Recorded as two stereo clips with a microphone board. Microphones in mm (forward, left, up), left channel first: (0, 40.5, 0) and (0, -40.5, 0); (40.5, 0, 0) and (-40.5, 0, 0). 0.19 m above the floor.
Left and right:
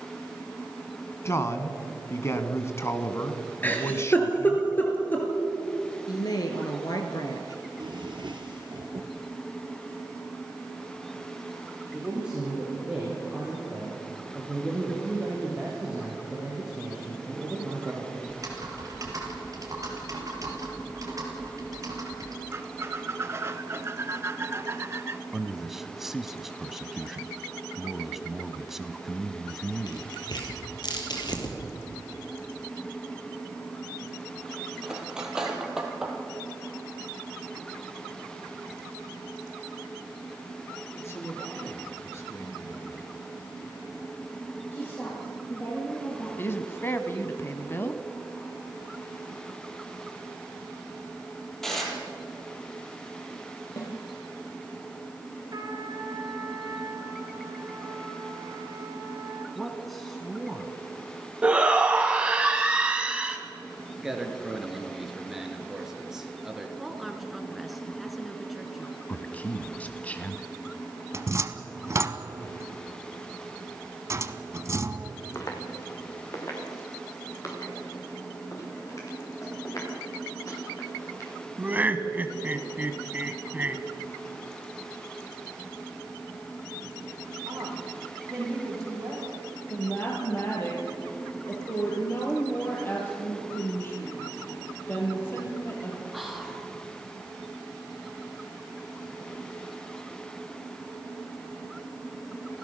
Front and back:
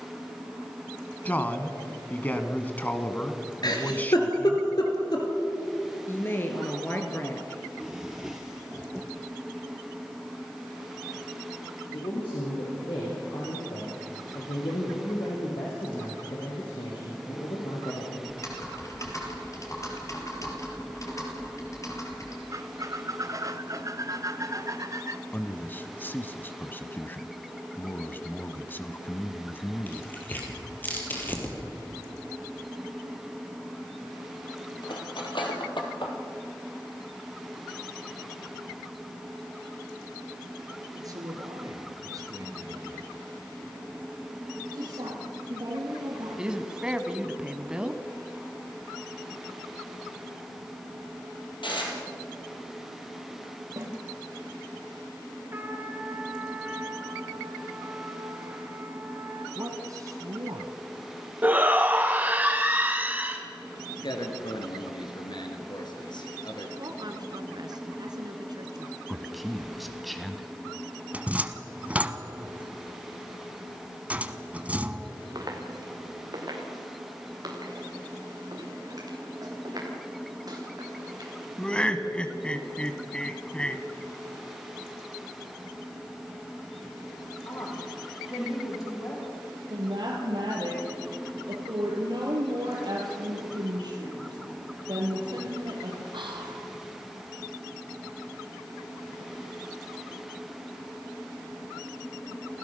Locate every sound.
1.2 s a man speaking: 60° left, 1.6 m
3.6 s a giggle: 25° left, 3 m
6.1 s a woman speaking: 60° left, 3 m
7.6 s a drawer: 95° right, 2 m
11.9 s a man speaking: 10° right, 5.5 m
18.3 s typing on a keyboard: 45° right, 3.5 m
22.5 s a squeak: 140° right, 1.0 m
25.3 s a man speaking: 10° right, 1.1 m
29.9 s tearing paper: 65° left, 4 m
34.8 s cutlery clinking: 5° right, 3 m
40.9 s a man speaking: 145° left, 3.5 m
44.7 s a woman speaking: 155° left, 6.5 m
46.4 s a woman speaking: 110° left, 1.1 m
51.6 s dishes clattering: 5° left, 4 m
53.8 s a snare drum: 130° left, 4.5 m
55.5 s a trumpet: 120° right, 2 m
59.5 s a man speaking: straight behind, 1.5 m
61.4 s a shout: 145° right, 1.2 m
64.0 s a man speaking: 5° right, 2.5 m
66.8 s a woman speaking: straight behind, 2.5 m
69.1 s a man speaking: 90° left, 1.0 m
71.1 s a cupboard door: 115° right, 0.8 m
75.3 s footsteps: 140° left, 4.5 m
81.6 s laughter: 60° right, 1.3 m
87.5 s a woman speaking: 45° right, 7.5 m
89.7 s a woman speaking: 150° left, 5.5 m
96.1 s whispering: straight behind, 5 m